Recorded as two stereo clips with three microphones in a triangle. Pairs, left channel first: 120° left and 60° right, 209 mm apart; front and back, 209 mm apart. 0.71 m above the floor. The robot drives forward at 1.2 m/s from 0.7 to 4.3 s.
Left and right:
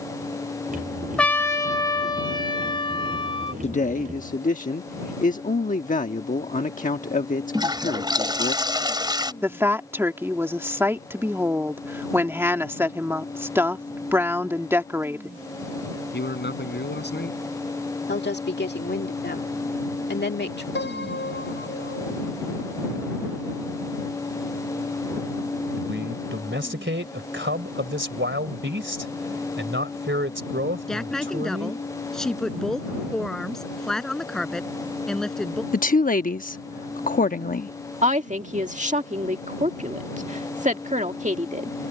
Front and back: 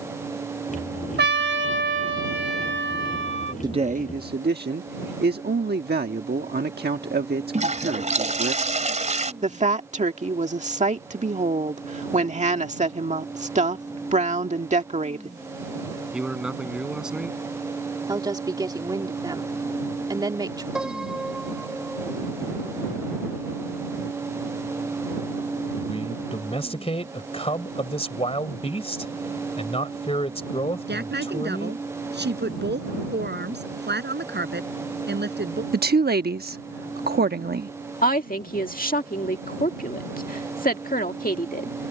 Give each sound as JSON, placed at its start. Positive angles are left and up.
{"t": 1.2, "sound": "a trumpet", "azimuth_deg": -155}
{"t": 3.6, "sound": "a man speaking", "azimuth_deg": 120}
{"t": 7.5, "sound": "a toilet flushing", "azimuth_deg": -130}
{"t": 9.4, "sound": "a woman speaking", "azimuth_deg": -135}
{"t": 16.1, "sound": "a man speaking", "azimuth_deg": 95}
{"t": 18.1, "sound": "a woman speaking", "azimuth_deg": 110}
{"t": 20.8, "sound": "a piano", "azimuth_deg": 95}
{"t": 25.8, "sound": "a man speaking", "azimuth_deg": -60}
{"t": 30.9, "sound": "a woman speaking", "azimuth_deg": -155}
{"t": 35.7, "sound": "a woman speaking", "azimuth_deg": 160}
{"t": 38.0, "sound": "a woman speaking", "azimuth_deg": -25}